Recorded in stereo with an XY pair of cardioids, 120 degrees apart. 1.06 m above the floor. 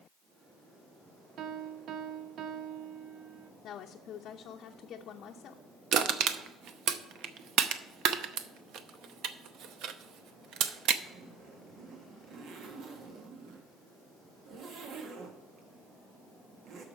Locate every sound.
1.4 s a piano: 55° right, 0.7 m
3.6 s a woman speaking: 65° left, 0.7 m
5.9 s crushing: 70° right, 0.8 m
11.0 s a zipper: 70° right, 1.6 m